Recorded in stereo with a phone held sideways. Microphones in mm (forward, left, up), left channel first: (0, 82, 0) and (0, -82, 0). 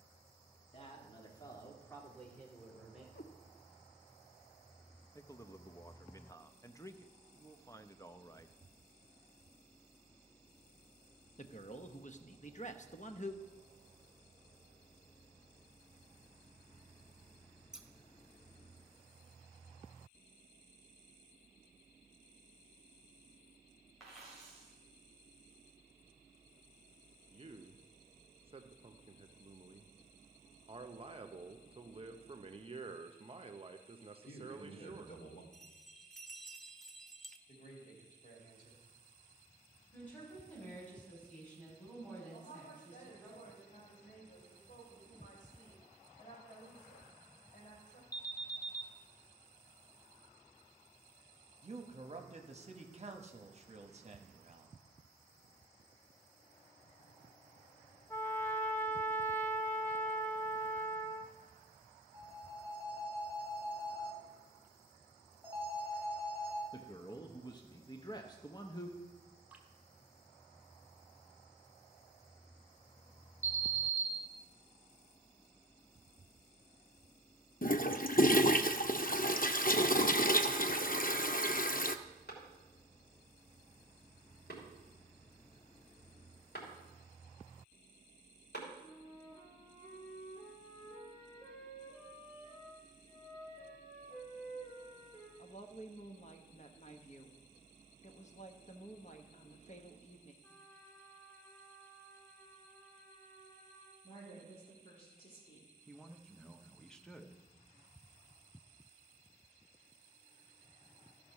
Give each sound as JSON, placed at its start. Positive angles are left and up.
{"t": 0.6, "sound": "a man speaking", "side_deg": 40, "distance_m": 2.5}
{"t": 3.1, "sound": "a cat meowing", "side_deg": 75, "distance_m": 0.7}
{"t": 5.2, "sound": "a man speaking", "side_deg": 20, "distance_m": 0.5}
{"t": 11.4, "sound": "a man speaking", "side_deg": 45, "distance_m": 0.7}
{"t": 17.7, "sound": "scissors", "side_deg": -5, "distance_m": 0.8}
{"t": 24.0, "sound": "a dropped coin", "side_deg": 0, "distance_m": 6.0}
{"t": 27.3, "sound": "a man speaking", "side_deg": -35, "distance_m": 0.7}
{"t": 34.2, "sound": "a man speaking", "side_deg": 50, "distance_m": 2.0}
{"t": 35.5, "sound": "a bell", "side_deg": 0, "distance_m": 0.5}
{"t": 37.5, "sound": "a man speaking", "side_deg": 60, "distance_m": 2.0}
{"t": 39.9, "sound": "a woman speaking", "side_deg": 5, "distance_m": 5.5}
{"t": 42.3, "sound": "a woman speaking", "side_deg": 45, "distance_m": 5.0}
{"t": 48.1, "sound": "an alarm", "side_deg": 20, "distance_m": 0.5}
{"t": 51.6, "sound": "a man speaking", "side_deg": -40, "distance_m": 1.1}
{"t": 58.1, "sound": "a trumpet", "side_deg": 10, "distance_m": 0.7}
{"t": 62.1, "sound": "a phone ringing", "side_deg": -20, "distance_m": 2.5}
{"t": 66.7, "sound": "a man speaking", "side_deg": 25, "distance_m": 0.7}
{"t": 69.5, "sound": "dripping", "side_deg": -10, "distance_m": 1.2}
{"t": 73.4, "sound": "an alarm", "side_deg": -15, "distance_m": 2.5}
{"t": 77.6, "sound": "a toilet flushing", "side_deg": 55, "distance_m": 0.5}
{"t": 82.3, "sound": "a clap", "side_deg": 80, "distance_m": 3.0}
{"t": 88.8, "sound": "a flute", "side_deg": 25, "distance_m": 6.0}
{"t": 95.4, "sound": "a woman speaking", "side_deg": 40, "distance_m": 1.1}
{"t": 100.4, "sound": "a trumpet", "side_deg": 15, "distance_m": 1.8}
{"t": 104.0, "sound": "a woman speaking", "side_deg": 35, "distance_m": 2.0}
{"t": 105.9, "sound": "a man speaking", "side_deg": 5, "distance_m": 0.8}